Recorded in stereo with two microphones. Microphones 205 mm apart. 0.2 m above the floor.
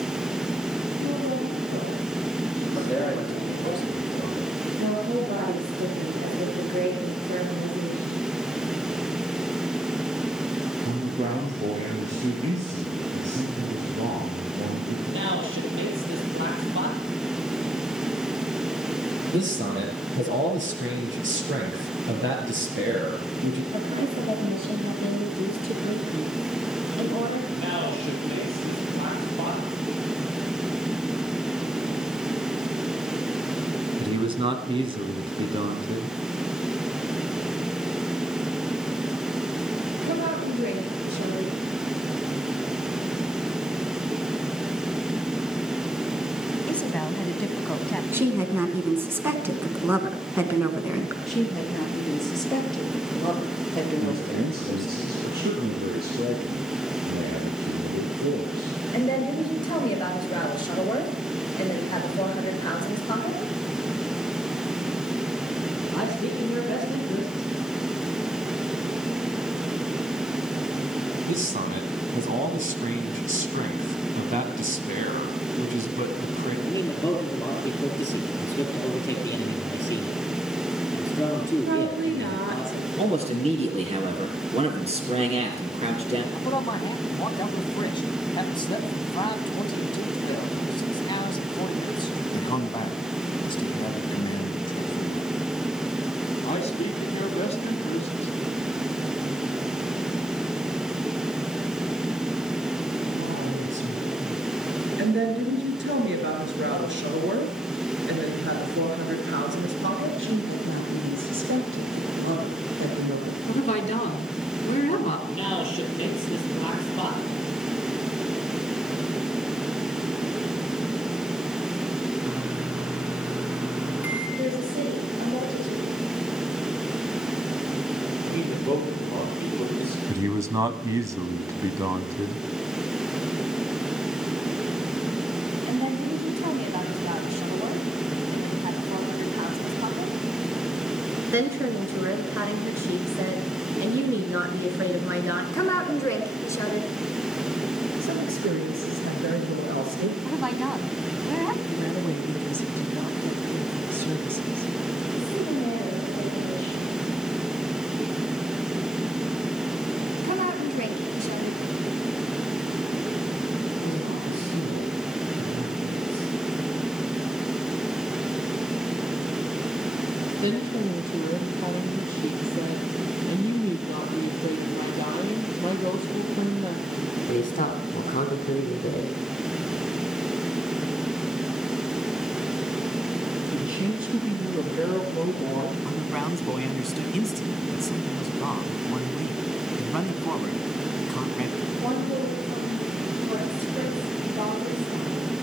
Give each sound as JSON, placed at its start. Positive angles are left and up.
{"t": 1.0, "sound": "a woman speaking", "side_deg": -50, "distance_m": 9.5}
{"t": 2.8, "sound": "a man speaking", "side_deg": 0, "distance_m": 6.5}
{"t": 4.8, "sound": "a woman speaking", "side_deg": -45, "distance_m": 3.0}
{"t": 10.8, "sound": "a man speaking", "side_deg": -35, "distance_m": 3.5}
{"t": 15.1, "sound": "a man speaking", "side_deg": -75, "distance_m": 5.5}
{"t": 19.3, "sound": "a man speaking", "side_deg": -70, "distance_m": 4.5}
{"t": 23.7, "sound": "a woman speaking", "side_deg": -30, "distance_m": 2.0}
{"t": 27.5, "sound": "a man speaking", "side_deg": -30, "distance_m": 5.0}
{"t": 34.0, "sound": "a man speaking", "side_deg": -25, "distance_m": 1.8}
{"t": 40.0, "sound": "a woman speaking", "side_deg": -55, "distance_m": 4.0}
{"t": 46.7, "sound": "a woman speaking", "side_deg": 5, "distance_m": 1.1}
{"t": 48.1, "sound": "a woman speaking", "side_deg": -10, "distance_m": 1.9}
{"t": 51.3, "sound": "a woman speaking", "side_deg": 0, "distance_m": 4.0}
{"t": 54.0, "sound": "a man speaking", "side_deg": -50, "distance_m": 1.9}
{"t": 58.9, "sound": "a woman speaking", "side_deg": 20, "distance_m": 4.0}
{"t": 65.9, "sound": "a man speaking", "side_deg": -5, "distance_m": 2.0}
{"t": 71.3, "sound": "a man speaking", "side_deg": -40, "distance_m": 1.7}
{"t": 76.7, "sound": "a man speaking", "side_deg": 10, "distance_m": 3.5}
{"t": 81.7, "sound": "a woman speaking", "side_deg": -65, "distance_m": 3.0}
{"t": 83.0, "sound": "a man speaking", "side_deg": -30, "distance_m": 3.0}
{"t": 86.3, "sound": "a man speaking", "side_deg": 25, "distance_m": 1.2}
{"t": 92.3, "sound": "a man speaking", "side_deg": 25, "distance_m": 1.1}
{"t": 96.4, "sound": "a man speaking", "side_deg": 35, "distance_m": 1.6}
{"t": 103.1, "sound": "a woman speaking", "side_deg": -70, "distance_m": 4.5}
{"t": 105.0, "sound": "a woman speaking", "side_deg": -65, "distance_m": 3.5}
{"t": 110.2, "sound": "a woman speaking", "side_deg": -75, "distance_m": 5.0}
{"t": 113.5, "sound": "a woman speaking", "side_deg": 35, "distance_m": 2.0}
{"t": 115.3, "sound": "a man speaking", "side_deg": 25, "distance_m": 5.0}
{"t": 122.2, "sound": "a microwave", "side_deg": -10, "distance_m": 1.3}
{"t": 124.4, "sound": "a woman speaking", "side_deg": -40, "distance_m": 8.5}
{"t": 128.2, "sound": "a man speaking", "side_deg": -10, "distance_m": 6.0}
{"t": 130.1, "sound": "a man speaking", "side_deg": -15, "distance_m": 1.0}
{"t": 135.7, "sound": "a woman speaking", "side_deg": -30, "distance_m": 1.8}
{"t": 141.3, "sound": "a woman speaking", "side_deg": -10, "distance_m": 2.5}
{"t": 145.5, "sound": "a woman speaking", "side_deg": 15, "distance_m": 2.5}
{"t": 148.0, "sound": "a man speaking", "side_deg": -80, "distance_m": 7.5}
{"t": 150.2, "sound": "a woman speaking", "side_deg": 0, "distance_m": 1.1}
{"t": 151.7, "sound": "a woman speaking", "side_deg": -10, "distance_m": 1.6}
{"t": 155.1, "sound": "a woman speaking", "side_deg": 15, "distance_m": 6.5}
{"t": 160.2, "sound": "a woman speaking", "side_deg": -40, "distance_m": 1.6}
{"t": 163.8, "sound": "a man speaking", "side_deg": -30, "distance_m": 6.0}
{"t": 170.4, "sound": "a woman speaking", "side_deg": -25, "distance_m": 3.0}
{"t": 177.3, "sound": "a man speaking", "side_deg": 45, "distance_m": 1.7}
{"t": 183.5, "sound": "a man speaking", "side_deg": -5, "distance_m": 2.5}
{"t": 185.8, "sound": "a man speaking", "side_deg": 0, "distance_m": 1.3}
{"t": 191.8, "sound": "a woman speaking", "side_deg": -10, "distance_m": 5.0}